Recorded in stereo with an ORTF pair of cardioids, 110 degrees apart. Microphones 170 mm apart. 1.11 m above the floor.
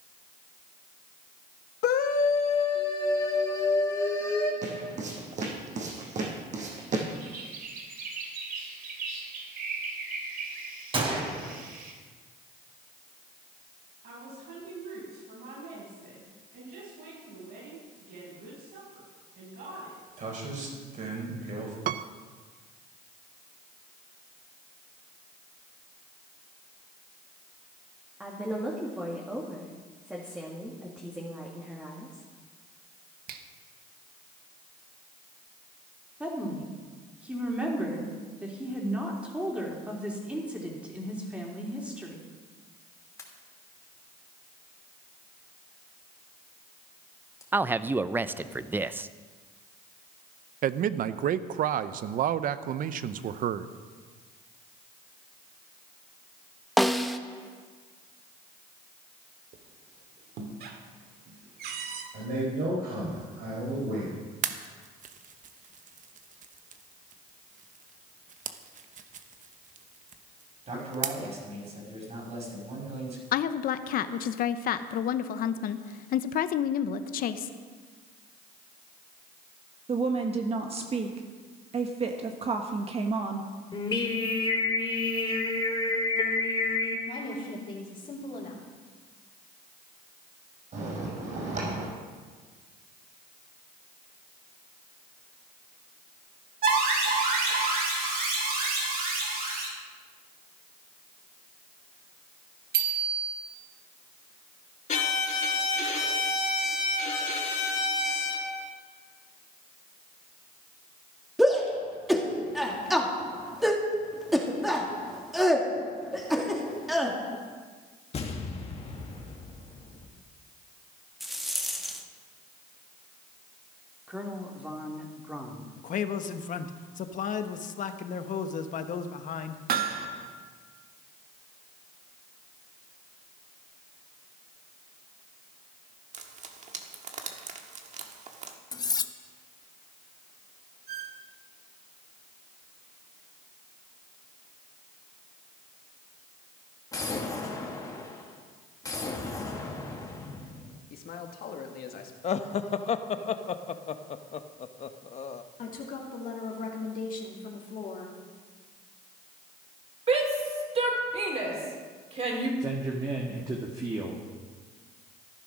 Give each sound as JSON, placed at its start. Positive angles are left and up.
{"t": 1.8, "sound": "a scream", "azimuth_deg": 65, "distance_m": 0.9}
{"t": 4.6, "sound": "footsteps", "azimuth_deg": -45, "distance_m": 4.0}
{"t": 7.2, "sound": "a bird", "azimuth_deg": -60, "distance_m": 3.0}
{"t": 10.9, "sound": "a gunshot", "azimuth_deg": -30, "distance_m": 3.5}
{"t": 14.0, "sound": "a woman speaking", "azimuth_deg": -60, "distance_m": 7.5}
{"t": 20.2, "sound": "a man speaking", "azimuth_deg": -45, "distance_m": 5.0}
{"t": 21.9, "sound": "a piano", "azimuth_deg": -55, "distance_m": 0.6}
{"t": 28.2, "sound": "a woman speaking", "azimuth_deg": -5, "distance_m": 2.5}
{"t": 33.3, "sound": "a finger snap", "azimuth_deg": -65, "distance_m": 1.3}
{"t": 36.2, "sound": "a woman speaking", "azimuth_deg": -5, "distance_m": 4.0}
{"t": 43.2, "sound": "a pop", "azimuth_deg": 20, "distance_m": 3.0}
{"t": 47.5, "sound": "a man speaking", "azimuth_deg": -10, "distance_m": 0.5}
{"t": 50.6, "sound": "a man speaking", "azimuth_deg": -55, "distance_m": 0.7}
{"t": 56.8, "sound": "a snare drum", "azimuth_deg": 0, "distance_m": 0.7}
{"t": 59.5, "sound": "a squeak", "azimuth_deg": -70, "distance_m": 1.9}
{"t": 62.1, "sound": "a man speaking", "azimuth_deg": -65, "distance_m": 4.5}
{"t": 64.4, "sound": "a pop", "azimuth_deg": -50, "distance_m": 1.0}
{"t": 70.7, "sound": "a man speaking", "azimuth_deg": -40, "distance_m": 5.5}
{"t": 73.3, "sound": "a woman speaking", "azimuth_deg": 60, "distance_m": 0.7}
{"t": 79.9, "sound": "a woman speaking", "azimuth_deg": -35, "distance_m": 1.3}
{"t": 83.7, "sound": "singing", "azimuth_deg": 30, "distance_m": 2.5}
{"t": 87.1, "sound": "a woman speaking", "azimuth_deg": 40, "distance_m": 3.5}
{"t": 90.7, "sound": "a bell", "azimuth_deg": -45, "distance_m": 7.0}
{"t": 96.6, "sound": "an alarm", "azimuth_deg": -60, "distance_m": 7.0}
{"t": 102.7, "sound": "a bicycle bell", "azimuth_deg": -65, "distance_m": 5.0}
{"t": 104.9, "sound": "a violin", "azimuth_deg": 45, "distance_m": 4.5}
{"t": 111.4, "sound": "a shout", "azimuth_deg": 0, "distance_m": 2.5}
{"t": 118.1, "sound": "an explosion", "azimuth_deg": 35, "distance_m": 2.0}
{"t": 121.2, "sound": "a rattle", "azimuth_deg": 0, "distance_m": 1.5}
{"t": 124.1, "sound": "a man speaking", "azimuth_deg": -5, "distance_m": 2.5}
{"t": 125.8, "sound": "a man speaking", "azimuth_deg": 50, "distance_m": 1.1}
{"t": 129.7, "sound": "hammering", "azimuth_deg": -60, "distance_m": 1.8}
{"t": 136.1, "sound": "frying", "azimuth_deg": -45, "distance_m": 1.6}
{"t": 138.7, "sound": "cutlery clinking", "azimuth_deg": 25, "distance_m": 0.6}
{"t": 140.9, "sound": "a squeak", "azimuth_deg": -65, "distance_m": 1.3}
{"t": 146.9, "sound": "an explosion", "azimuth_deg": 20, "distance_m": 2.0}
{"t": 150.9, "sound": "a man speaking", "azimuth_deg": 65, "distance_m": 2.0}
{"t": 152.2, "sound": "laughter", "azimuth_deg": 40, "distance_m": 1.0}
{"t": 155.6, "sound": "a woman speaking", "azimuth_deg": 50, "distance_m": 2.5}
{"t": 160.1, "sound": "a shout", "azimuth_deg": -40, "distance_m": 4.0}
{"t": 162.6, "sound": "a man speaking", "azimuth_deg": -20, "distance_m": 1.9}